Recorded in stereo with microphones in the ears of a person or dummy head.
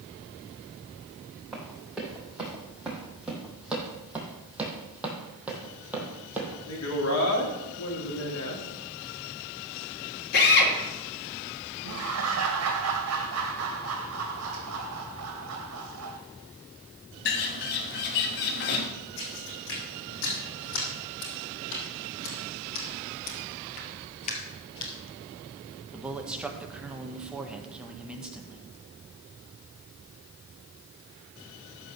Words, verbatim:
Bingo rod. What is it in that? The bullet struck the colonel in the forehead, killing him instantly.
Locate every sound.
1.5 s running footsteps: centre (ahead or behind), 5.5 m; by 6.6 s 10° right (ahead or behind), 3 m
6.7 s a woman speaking: 75° left (ahead or behind), 3 m
10.3 s a drill: 55° left (ahead or behind), 2.5 m
11.8 s laughter: 80° right, 1.7 m
17.2 s a bird: 40° left (ahead or behind), 1.2 m
19.2 s footsteps: 60° left (ahead or behind), 5.5 m; by 24.9 s 25° left (ahead or behind), 2.5 m
25.9 s a man speaking: 5° right (ahead or behind), 1.4 m